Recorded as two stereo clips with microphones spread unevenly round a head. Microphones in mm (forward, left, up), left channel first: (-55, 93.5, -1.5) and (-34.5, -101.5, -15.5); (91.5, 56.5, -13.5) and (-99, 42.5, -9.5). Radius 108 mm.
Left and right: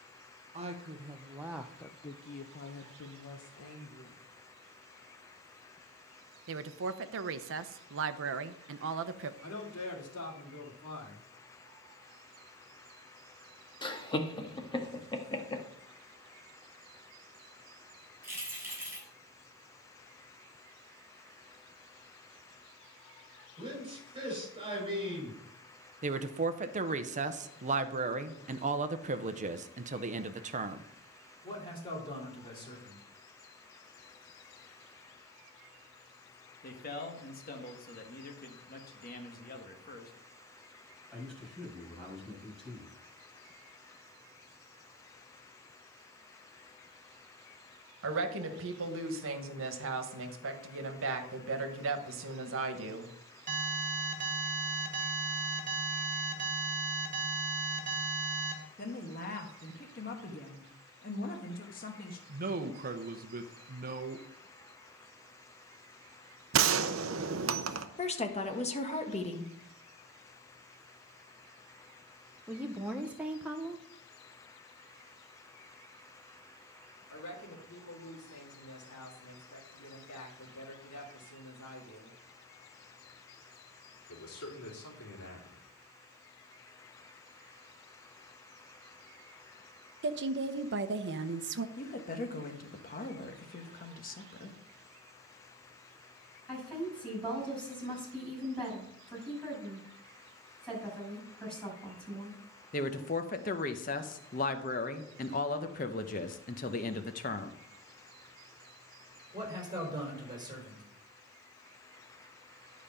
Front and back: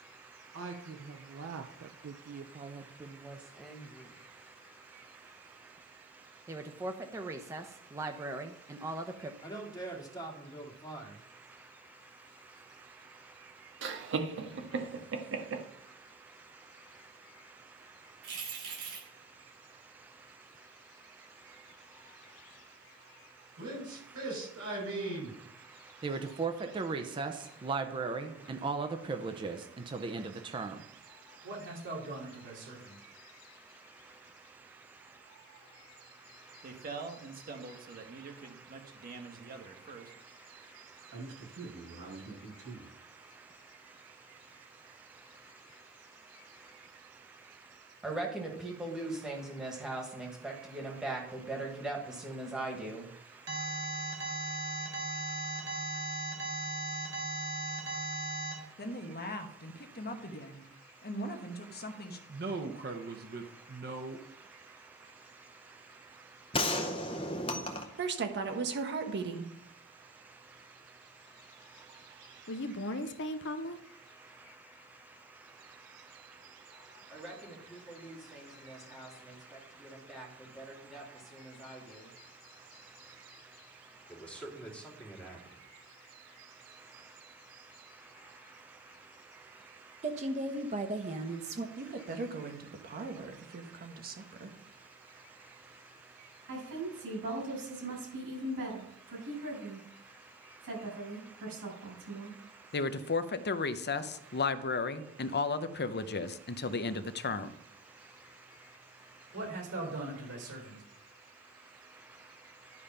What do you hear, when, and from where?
0.5 s a woman speaking: 140° right, 1.1 m; by 4.2 s 90° left, 1.4 m
6.5 s a woman speaking: 100° right, 0.7 m
9.4 s a man speaking: 75° left, 2.5 m
13.8 s laughter: 165° left, 1.7 m
18.2 s keys jangling: 160° right, 7 m
23.6 s a man speaking: 150° right, 6 m
26.0 s a woman speaking: 115° right, 0.7 m
31.4 s a man speaking: 160° left, 3.5 m
36.6 s a man speaking: 140° left, 1.7 m
41.1 s a man speaking: 175° right, 6.5 m
48.0 s a woman speaking: 90° right, 1.4 m
53.5 s an alarm: 130° right, 2 m
58.8 s a woman speaking: 40° left, 1.1 m
62.3 s a man speaking: 125° right, 0.9 m
66.5 s a gunshot: 65° right, 0.6 m
68.0 s a woman speaking: 155° left, 1.5 m
72.5 s a woman speaking: 5° right, 0.6 m
77.1 s a woman speaking: 95° left, 2.5 m
84.1 s a man speaking: 85° left, 3.5 m
90.0 s a woman speaking: 115° right, 0.8 m
91.8 s a woman speaking: 145° left, 1.6 m
96.5 s a woman speaking: straight behind, 6.5 m
102.7 s a woman speaking: 40° left, 0.6 m
109.3 s a man speaking: 155° right, 4.5 m